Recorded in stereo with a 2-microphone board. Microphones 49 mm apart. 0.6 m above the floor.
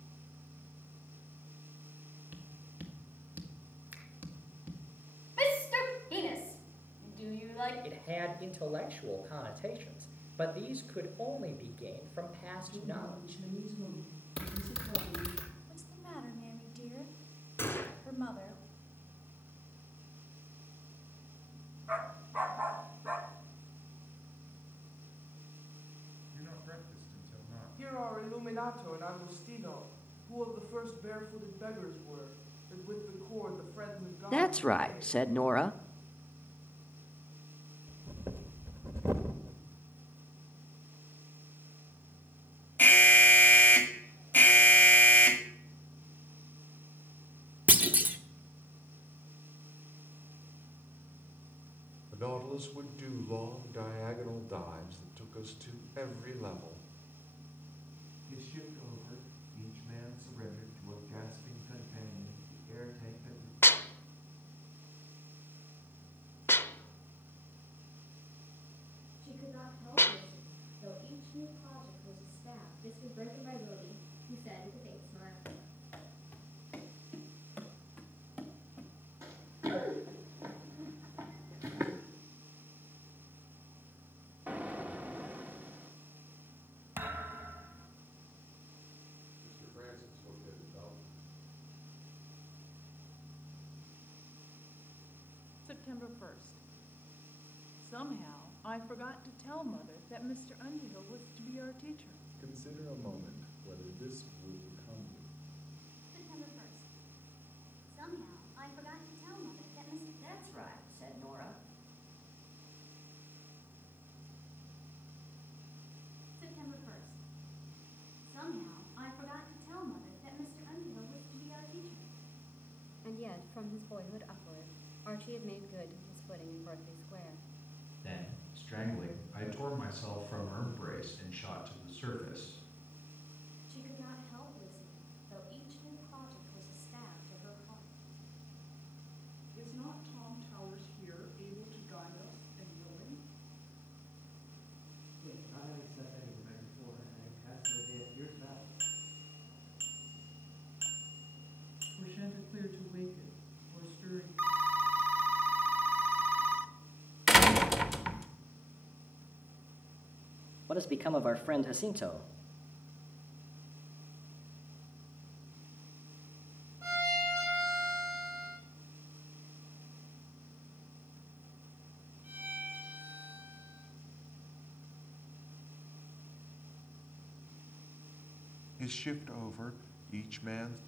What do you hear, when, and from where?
2.3 s tapping: 40° right (ahead or behind), 1.8 m
3.9 s a finger snap: 40° right (ahead or behind), 3.5 m
5.4 s a shout: 30° left (ahead or behind), 4 m
7.8 s a man speaking: 35° right (ahead or behind), 2.5 m
12.6 s a woman speaking: 70° right (ahead or behind), 8 m
14.4 s typing on a keyboard: 10° left (ahead or behind), 4.5 m
15.7 s a woman speaking: centre (ahead or behind), 3 m
17.6 s a gunshot: 50° left (ahead or behind), 1.7 m
21.9 s a dog barking: 35° right (ahead or behind), 2.0 m
26.3 s a man speaking: 40° right (ahead or behind), 3 m
27.8 s a woman speaking: 25° right (ahead or behind), 3.5 m
34.3 s a woman speaking: 25° left (ahead or behind), 0.6 m
37.9 s breathing: 75° right (ahead or behind), 1.3 m
42.8 s an alarm: 35° left (ahead or behind), 1.8 m
47.7 s a clunk: 35° right (ahead or behind), 1.1 m
52.1 s a man speaking: 55° right (ahead or behind), 2.5 m
58.3 s a man speaking: 45° right (ahead or behind), 4 m
63.6 s dishes clattering: 55° left (ahead or behind), 0.7 m
69.2 s a woman speaking: 50° right (ahead or behind), 9 m
72.8 s a woman speaking: 25° right (ahead or behind), 10 m
75.5 s running footsteps: 30° left (ahead or behind), 3.5 m; by 78.9 s 10° right (ahead or behind), 2.5 m
79.2 s running footsteps: 85° right, 4.5 m; by 82.0 s 80° right, 3 m
84.5 s an explosion: 30° right (ahead or behind), 1.3 m
87.0 s a thud: 50° right (ahead or behind), 1.2 m
89.4 s a man speaking: 75° right (ahead or behind), 9.5 m
95.7 s a woman speaking: 25° left (ahead or behind), 1.1 m
102.4 s a man speaking: 60° right (ahead or behind), 2.5 m
106.1 s a woman speaking: 65° right (ahead or behind), 4.5 m
110.2 s a woman speaking: 45° right (ahead or behind), 5 m
116.4 s a woman speaking: 35° right (ahead or behind), 6 m
123.0 s a woman speaking: 30° left (ahead or behind), 1.1 m
128.0 s a man speaking: 25° left (ahead or behind), 3.5 m
133.7 s a woman speaking: centre (ahead or behind), 5 m
139.6 s a woman speaking: 20° right (ahead or behind), 6.5 m
145.2 s a man speaking: 20° right (ahead or behind), 5 m
147.6 s a bicycle bell: 60° right (ahead or behind), 5 m
152.0 s a woman speaking: 45° right (ahead or behind), 5 m
154.4 s a phone ringing: 40° right (ahead or behind), 0.9 m
157.3 s a door slam: 5° right (ahead or behind), 1.2 m
160.7 s a man speaking: 25° right (ahead or behind), 1.0 m
166.8 s a violin: 65° right (ahead or behind), 10 m
172.2 s a violin: 40° right (ahead or behind), 3.5 m
178.8 s a man speaking: 10° left (ahead or behind), 1.0 m